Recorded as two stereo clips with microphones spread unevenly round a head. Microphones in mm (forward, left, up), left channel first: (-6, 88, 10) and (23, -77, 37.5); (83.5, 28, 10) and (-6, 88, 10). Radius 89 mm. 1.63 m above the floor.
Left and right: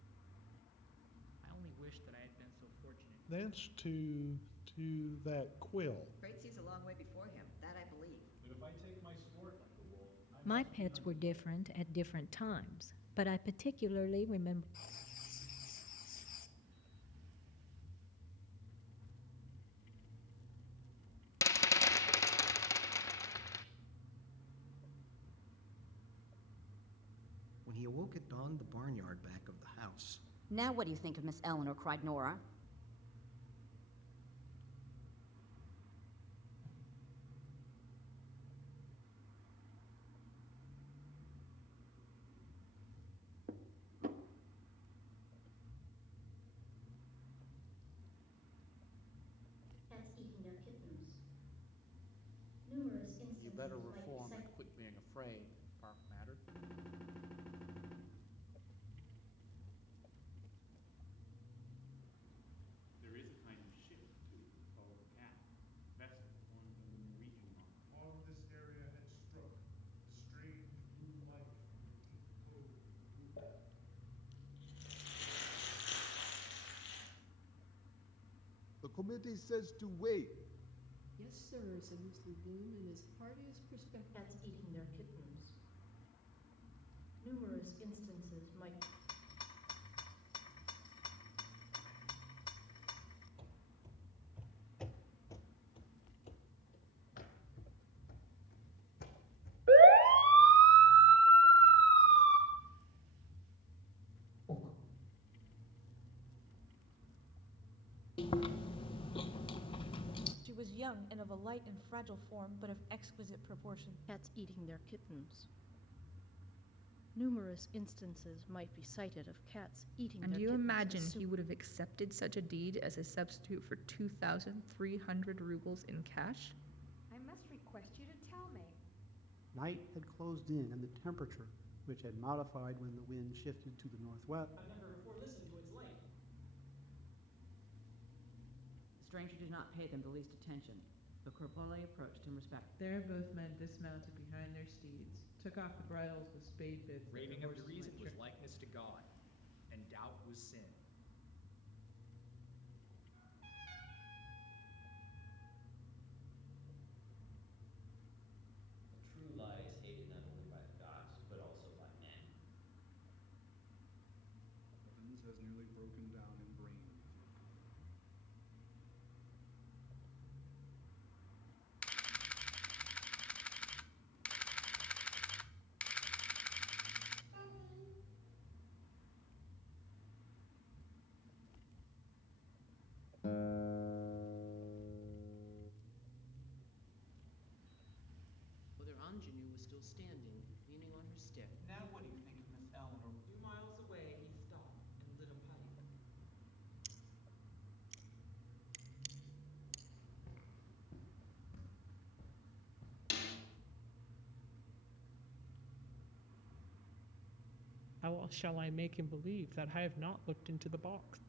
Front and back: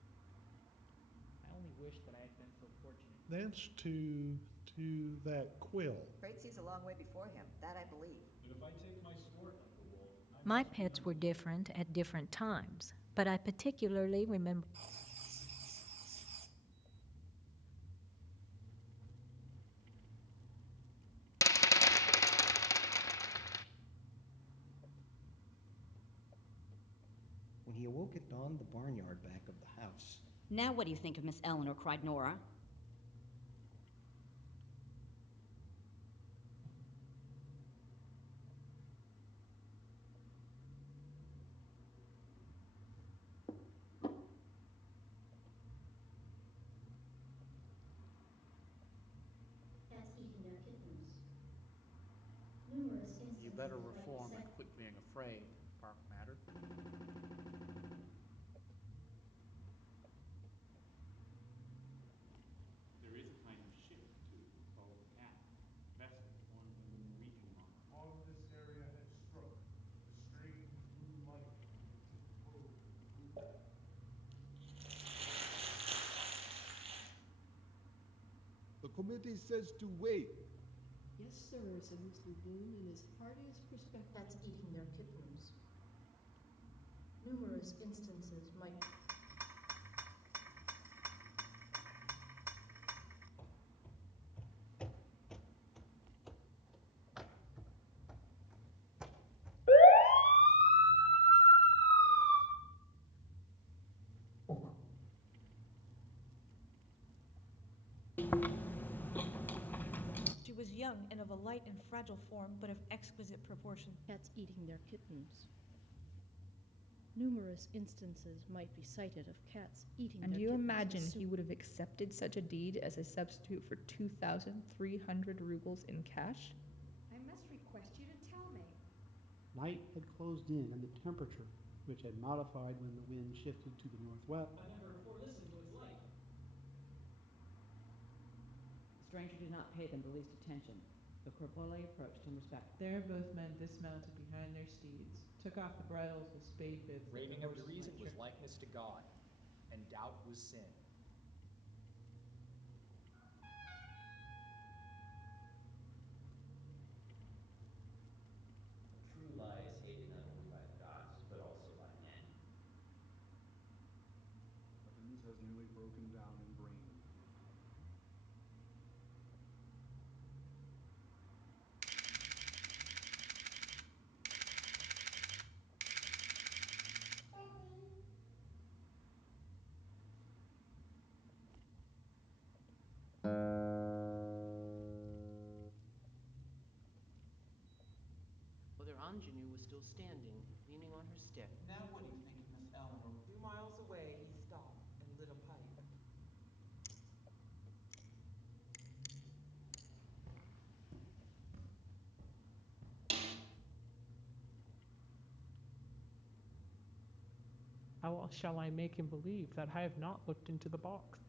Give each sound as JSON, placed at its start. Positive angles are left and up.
{"t": 1.4, "sound": "a man speaking", "azimuth_deg": -80, "distance_m": 1.5}
{"t": 3.3, "sound": "a man speaking", "azimuth_deg": 155, "distance_m": 1.0}
{"t": 6.2, "sound": "a woman speaking", "azimuth_deg": 85, "distance_m": 3.5}
{"t": 8.4, "sound": "a man speaking", "azimuth_deg": -15, "distance_m": 8.5}
{"t": 10.4, "sound": "a woman speaking", "azimuth_deg": 60, "distance_m": 0.5}
{"t": 14.7, "sound": "writing", "azimuth_deg": 145, "distance_m": 1.3}
{"t": 21.4, "sound": "a rattle", "azimuth_deg": 25, "distance_m": 1.3}
{"t": 27.7, "sound": "a man speaking", "azimuth_deg": -85, "distance_m": 1.3}
{"t": 30.5, "sound": "a woman speaking", "azimuth_deg": -10, "distance_m": 0.9}
{"t": 36.6, "sound": "a whoosh", "azimuth_deg": -155, "distance_m": 5.0}
{"t": 43.5, "sound": "dishes clattering", "azimuth_deg": -85, "distance_m": 1.2}
{"t": 49.9, "sound": "a woman speaking", "azimuth_deg": -160, "distance_m": 9.0}
{"t": 53.4, "sound": "a man speaking", "azimuth_deg": 30, "distance_m": 2.0}
{"t": 56.5, "sound": "a gunshot", "azimuth_deg": 15, "distance_m": 6.0}
{"t": 63.0, "sound": "a man speaking", "azimuth_deg": 140, "distance_m": 5.0}
{"t": 67.8, "sound": "a man speaking", "azimuth_deg": -110, "distance_m": 8.5}
{"t": 73.4, "sound": "crumpling", "azimuth_deg": 125, "distance_m": 6.5}
{"t": 78.8, "sound": "a man speaking", "azimuth_deg": 170, "distance_m": 0.8}
{"t": 81.2, "sound": "a woman speaking", "azimuth_deg": -40, "distance_m": 2.0}
{"t": 84.1, "sound": "a woman speaking", "azimuth_deg": 20, "distance_m": 6.5}
{"t": 88.8, "sound": "a rattle", "azimuth_deg": 140, "distance_m": 1.1}
{"t": 93.4, "sound": "running footsteps", "azimuth_deg": -100, "distance_m": 2.0}
{"t": 99.7, "sound": "a siren", "azimuth_deg": -50, "distance_m": 2.5}
{"t": 104.5, "sound": "breathing", "azimuth_deg": 30, "distance_m": 3.5}
{"t": 108.2, "sound": "chewing", "azimuth_deg": 40, "distance_m": 1.6}
{"t": 110.5, "sound": "a woman speaking", "azimuth_deg": -15, "distance_m": 1.2}
{"t": 114.1, "sound": "a woman speaking", "azimuth_deg": -170, "distance_m": 0.5}
{"t": 120.2, "sound": "a woman speaking", "azimuth_deg": -65, "distance_m": 0.7}
{"t": 127.1, "sound": "a woman speaking", "azimuth_deg": 180, "distance_m": 2.5}
{"t": 129.5, "sound": "a man speaking", "azimuth_deg": -150, "distance_m": 1.2}
{"t": 134.6, "sound": "a man speaking", "azimuth_deg": -150, "distance_m": 7.5}
{"t": 139.0, "sound": "a woman speaking", "azimuth_deg": -70, "distance_m": 1.2}
{"t": 142.8, "sound": "a woman speaking", "azimuth_deg": 135, "distance_m": 1.9}
{"t": 147.1, "sound": "a man speaking", "azimuth_deg": 100, "distance_m": 2.5}
{"t": 153.1, "sound": "a trumpet", "azimuth_deg": -130, "distance_m": 5.0}
{"t": 158.9, "sound": "a man speaking", "azimuth_deg": -140, "distance_m": 9.5}
{"t": 164.8, "sound": "a man speaking", "azimuth_deg": -120, "distance_m": 3.0}
{"t": 171.8, "sound": "a camera shutter", "azimuth_deg": -175, "distance_m": 0.5}
{"t": 177.3, "sound": "a child speaking", "azimuth_deg": -105, "distance_m": 7.5}
{"t": 183.2, "sound": "a guitar", "azimuth_deg": 50, "distance_m": 1.0}
{"t": 188.8, "sound": "a woman speaking", "azimuth_deg": 75, "distance_m": 2.5}
{"t": 191.6, "sound": "a woman speaking", "azimuth_deg": 10, "distance_m": 9.5}
{"t": 193.3, "sound": "a woman speaking", "azimuth_deg": 85, "distance_m": 6.5}
{"t": 196.8, "sound": "scissors", "azimuth_deg": -95, "distance_m": 1.6}
{"t": 199.9, "sound": "footsteps", "azimuth_deg": 145, "distance_m": 9.0}
{"t": 203.1, "sound": "a snare drum", "azimuth_deg": 125, "distance_m": 4.0}
{"t": 208.0, "sound": "a woman speaking", "azimuth_deg": -125, "distance_m": 0.6}